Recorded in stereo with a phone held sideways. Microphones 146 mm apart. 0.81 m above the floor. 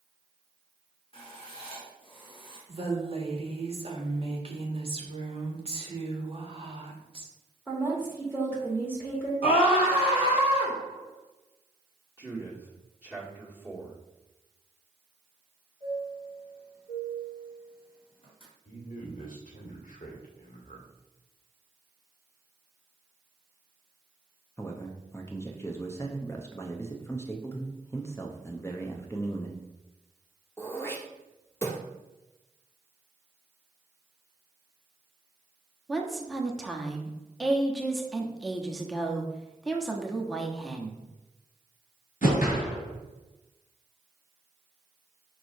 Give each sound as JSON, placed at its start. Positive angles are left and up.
{"t": 1.1, "sound": "writing", "side_deg": 40, "distance_m": 2.5}
{"t": 2.7, "sound": "a woman speaking", "side_deg": -40, "distance_m": 1.4}
{"t": 7.7, "sound": "a woman speaking", "side_deg": 0, "distance_m": 1.6}
{"t": 9.4, "sound": "a scream", "side_deg": 45, "distance_m": 3.0}
{"t": 12.2, "sound": "a man speaking", "side_deg": -15, "distance_m": 1.6}
{"t": 15.8, "sound": "a chime", "side_deg": 40, "distance_m": 2.5}
{"t": 18.6, "sound": "a man speaking", "side_deg": 60, "distance_m": 2.0}
{"t": 24.6, "sound": "a man speaking", "side_deg": 20, "distance_m": 0.7}
{"t": 30.6, "sound": "throat clearing", "side_deg": 15, "distance_m": 1.1}
{"t": 35.9, "sound": "a woman speaking", "side_deg": 0, "distance_m": 1.2}
{"t": 42.2, "sound": "a whoosh", "side_deg": 65, "distance_m": 3.5}